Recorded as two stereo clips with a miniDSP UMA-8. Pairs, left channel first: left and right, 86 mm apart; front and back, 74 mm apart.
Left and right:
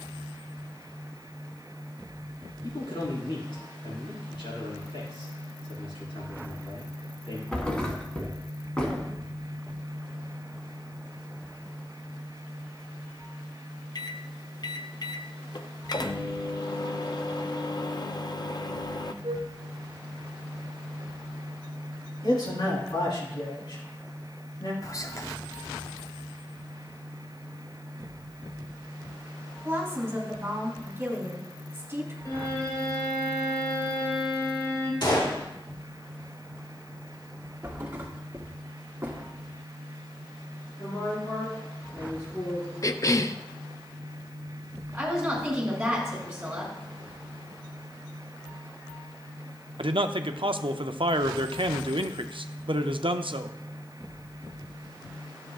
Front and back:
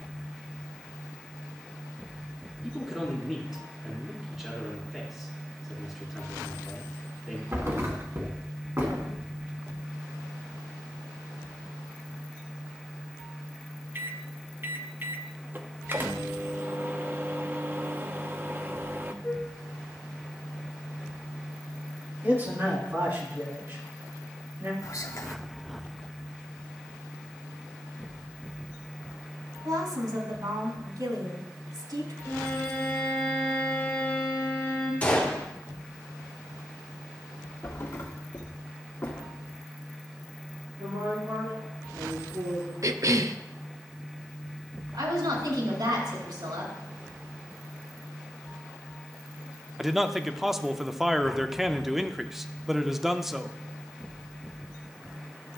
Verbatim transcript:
People could only meet and look each other in the face, said Mister Temple one day. They It's a night I should judge. Impossible. Blossoms of the balm of Gilead, steeped I was not thinking of that, said Priscilla. I did not think it possible for the fire of their cannon to increase, but it has done so.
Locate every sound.
2.6 s a man speaking: 90° left, 4.5 m
7.5 s a thud: 160° left, 1.9 m
13.9 s a microwave: 120° left, 0.5 m
19.2 s a flute: 70° right, 0.7 m
22.2 s a man speaking: 120° left, 3.5 m
24.8 s whispering: 40° left, 0.8 m
29.6 s a woman speaking: 155° right, 3 m
32.2 s a violin: 60° left, 3.5 m
35.0 s a gunshot: 70° left, 2.5 m
37.6 s a thud: 35° right, 1.5 m
40.8 s a woman speaking: 145° left, 5 m
42.8 s a cough: 140° left, 0.5 m
44.9 s a woman speaking: 170° right, 4.5 m
49.8 s a man speaking: 95° right, 0.6 m